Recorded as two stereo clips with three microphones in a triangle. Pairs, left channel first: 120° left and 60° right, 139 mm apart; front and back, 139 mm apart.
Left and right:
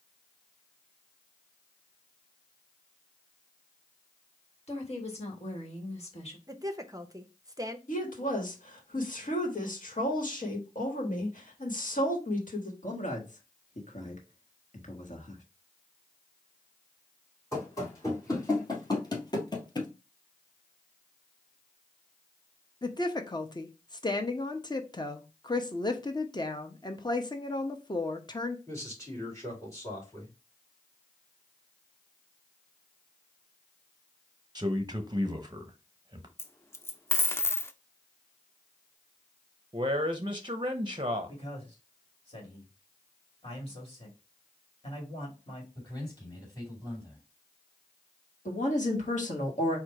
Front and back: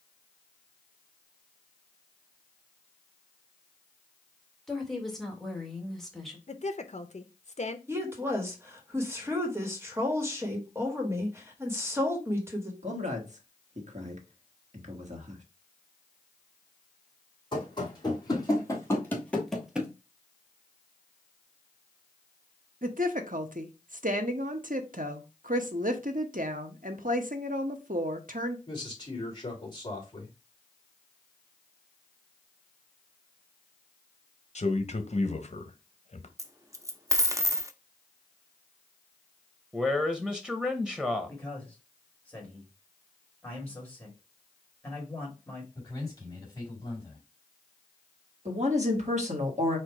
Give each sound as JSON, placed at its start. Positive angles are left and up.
{"t": 4.7, "sound": "a woman speaking", "azimuth_deg": 85, "distance_m": 1.6}
{"t": 6.5, "sound": "a woman speaking", "azimuth_deg": -5, "distance_m": 0.6}
{"t": 7.9, "sound": "a woman speaking", "azimuth_deg": 110, "distance_m": 1.5}
{"t": 12.8, "sound": "a man speaking", "azimuth_deg": 150, "distance_m": 1.4}
{"t": 17.5, "sound": "running footsteps", "azimuth_deg": 55, "distance_m": 2.5}
{"t": 22.8, "sound": "a woman speaking", "azimuth_deg": 180, "distance_m": 0.8}
{"t": 28.7, "sound": "a man speaking", "azimuth_deg": 55, "distance_m": 2.5}
{"t": 34.5, "sound": "a man speaking", "azimuth_deg": -10, "distance_m": 0.8}
{"t": 36.4, "sound": "a dropped coin", "azimuth_deg": 165, "distance_m": 0.5}
{"t": 39.7, "sound": "a man speaking", "azimuth_deg": -100, "distance_m": 0.6}
{"t": 41.3, "sound": "a man speaking", "azimuth_deg": 70, "distance_m": 1.9}
{"t": 45.8, "sound": "a man speaking", "azimuth_deg": 55, "distance_m": 2.5}
{"t": 48.5, "sound": "a woman speaking", "azimuth_deg": 145, "distance_m": 1.5}